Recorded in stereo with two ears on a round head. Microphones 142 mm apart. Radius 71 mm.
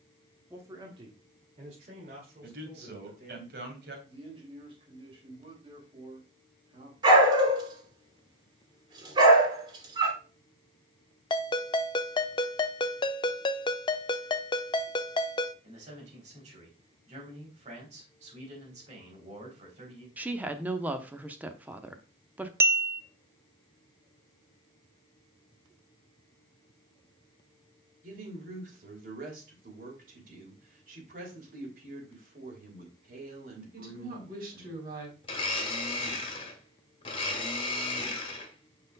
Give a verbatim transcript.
both were empty, and his trained nostrils I did so and found Captain. The engineer's condition would therefore have... In the seventeenth century, Germany, France, Sweden, and Spain warred for thirty years. She had no love for her stepfather, but... Giving Reuther the rest of the work to do, she presently appeared before him with pale and... He did not wish to arrive...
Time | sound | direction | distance
0.5 | a man speaking | 10° right (ahead or behind) | 1.2 m
2.4 | a man speaking | 70° right (ahead or behind) | 2.5 m
4.1 | a man speaking | 35° right (ahead or behind) | 2.5 m
7.0 | a dog barking | 30° right (ahead or behind) | 1.8 m
11.3 | a ringtone | 30° left (ahead or behind) | 0.5 m
15.6 | a man speaking | 45° right (ahead or behind) | 3.5 m
20.2 | a woman speaking | 10° right (ahead or behind) | 0.7 m
22.6 | a bell | 15° right (ahead or behind) | 0.5 m
28.0 | a woman speaking | 55° right (ahead or behind) | 2.5 m
33.7 | a woman speaking | 60° right (ahead or behind) | 4 m
35.2 | a blender | 35° left (ahead or behind) | 1.4 m